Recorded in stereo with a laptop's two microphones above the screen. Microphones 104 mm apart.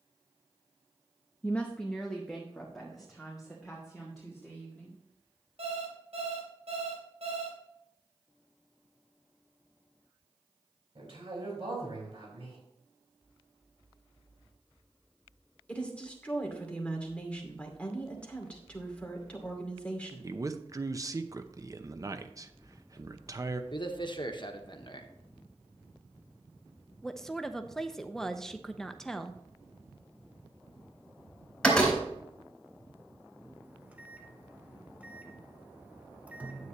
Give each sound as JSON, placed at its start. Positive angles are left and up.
{"t": 1.4, "sound": "a woman speaking", "side_deg": 15, "distance_m": 0.6}
{"t": 5.6, "sound": "an alarm clock", "side_deg": -80, "distance_m": 3.5}
{"t": 10.9, "sound": "a man speaking", "side_deg": -65, "distance_m": 5.5}
{"t": 15.7, "sound": "a woman speaking", "side_deg": 10, "distance_m": 2.5}
{"t": 20.2, "sound": "a man speaking", "side_deg": -30, "distance_m": 0.8}
{"t": 23.7, "sound": "a man speaking", "side_deg": 45, "distance_m": 1.0}
{"t": 27.0, "sound": "a woman speaking", "side_deg": 5, "distance_m": 0.5}
{"t": 31.6, "sound": "a door slam", "side_deg": 5, "distance_m": 4.0}
{"t": 33.6, "sound": "a microwave", "side_deg": -15, "distance_m": 1.1}